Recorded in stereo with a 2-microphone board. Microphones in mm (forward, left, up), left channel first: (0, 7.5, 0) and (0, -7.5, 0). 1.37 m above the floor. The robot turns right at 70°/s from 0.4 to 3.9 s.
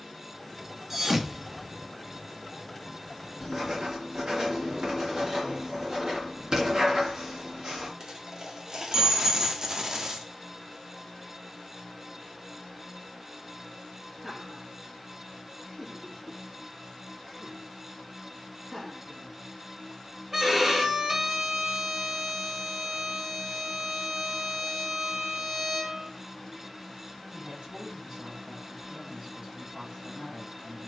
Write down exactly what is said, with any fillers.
I had told him so, but I feel like I'm supposed to be talking to another, and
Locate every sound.
0.9 s a thud: 20° right (ahead or behind), 0.8 m; by 1.8 s centre (ahead or behind), 0.8 m
3.4 s writing: 155° right, 3 m; by 7.9 s 120° right, 3 m
8.0 s a dropped coin: 50° right (ahead or behind), 1.1 m
14.2 s laughter: 20° right (ahead or behind), 2.5 m
20.3 s a violin: 30° right (ahead or behind), 1.5 m
27.3 s a man speaking: 75° right (ahead or behind), 3 m